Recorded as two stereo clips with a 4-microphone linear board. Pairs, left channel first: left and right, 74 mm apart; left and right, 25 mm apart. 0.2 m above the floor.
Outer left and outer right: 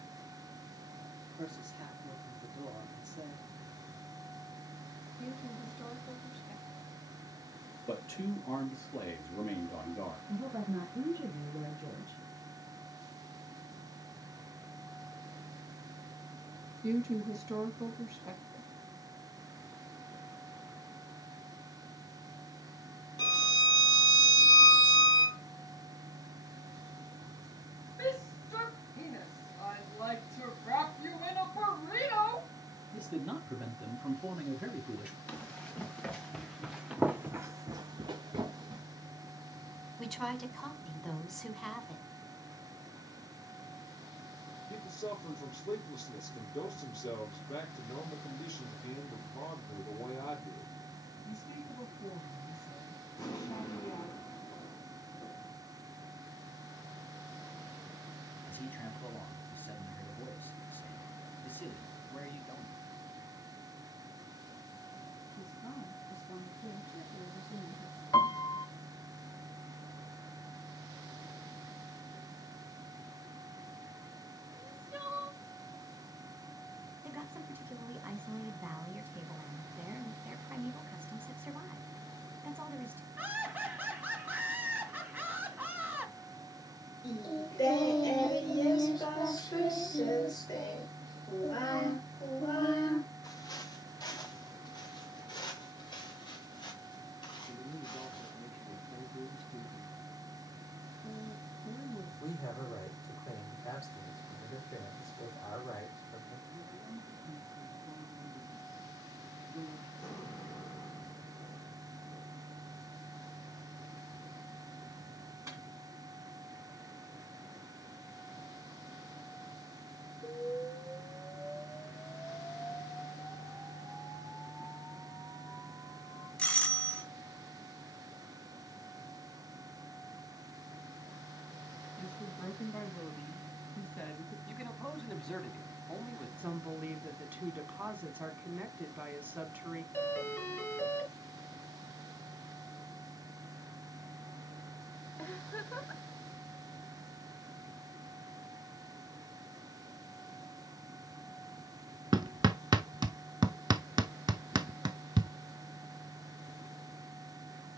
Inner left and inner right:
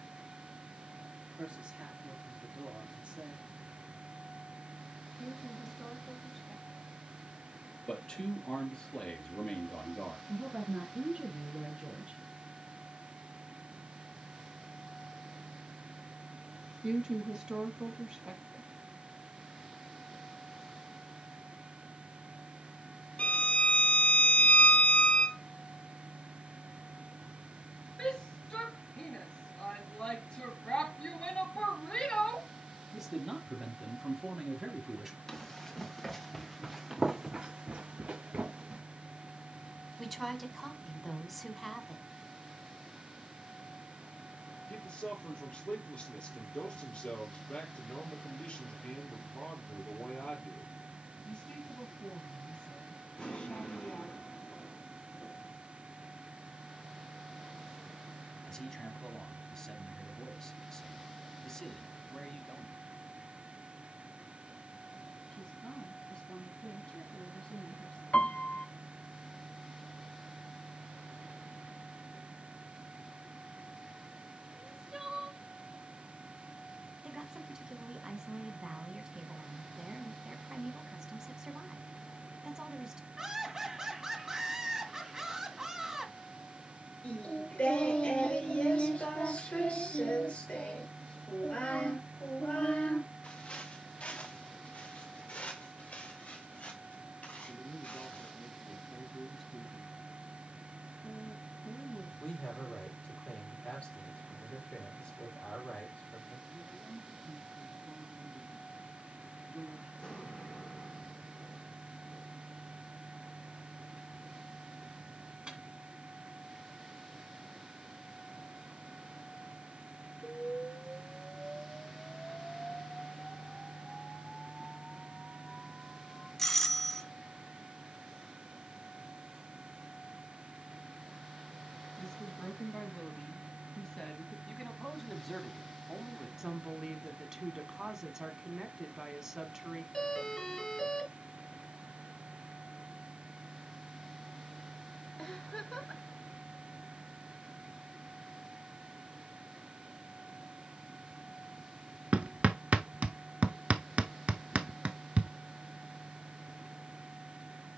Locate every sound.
1.4 s a man speaking: 65° right (ahead or behind), 2.5 m
5.2 s a woman speaking: 5° right (ahead or behind), 2 m
7.9 s a man speaking: 40° left (ahead or behind), 3.5 m
10.3 s a woman speaking: 45° right (ahead or behind), 3 m
16.8 s a woman speaking: 45° right (ahead or behind), 1.4 m
23.2 s a violin: 70° left (ahead or behind), 0.7 m
28.0 s a shout: 40° left (ahead or behind), 3.5 m
32.9 s a man speaking: 20° right (ahead or behind), 1.3 m
35.3 s running footsteps: 20° left (ahead or behind), 2 m; by 38.8 s 75° right (ahead or behind), 1.3 m
40.0 s a woman speaking: 5° left (ahead or behind), 1.1 m
44.7 s a man speaking: 45° left (ahead or behind), 5 m
51.2 s a woman speaking: 45° left (ahead or behind), 5.5 m
53.2 s an explosion: 55° left (ahead or behind), 3.5 m
58.4 s a man speaking: 25° left (ahead or behind), 1.0 m
65.3 s a woman speaking: 40° left (ahead or behind), 4.5 m
68.1 s a piano: 70° left (ahead or behind), 0.6 m
74.5 s crying: 30° right (ahead or behind), 1.1 m
77.0 s a woman speaking: 30° right (ahead or behind), 1.3 m
83.2 s laughter: 25° right (ahead or behind), 1.5 m
87.0 s singing: 60° left (ahead or behind), 2.5 m
93.2 s footsteps: 55° left (ahead or behind), 1.6 m; by 98.4 s 80° left, 4 m
97.5 s a man speaking: 5° right (ahead or behind), 1.4 m
102.2 s a man speaking: 45° left (ahead or behind), 5.5 m
106.5 s a man speaking: 60° right (ahead or behind), 2 m
110.0 s an explosion: 55° left (ahead or behind), 5 m
115.5 s a microwave: 45° right (ahead or behind), 1.9 m
120.2 s an explosion: 50° left (ahead or behind), 4 m
126.4 s a doorbell: 15° left (ahead or behind), 1.6 m
132.0 s a woman speaking: 20° left (ahead or behind), 1.2 m
134.5 s a man speaking: 5° left (ahead or behind), 1.1 m
136.4 s a woman speaking: 25° right (ahead or behind), 1.2 m
139.9 s a doorbell: 30° left (ahead or behind), 1.8 m
145.2 s a giggle: 25° left (ahead or behind), 0.8 m
152.1 s hammering: 75° right (ahead or behind), 0.6 m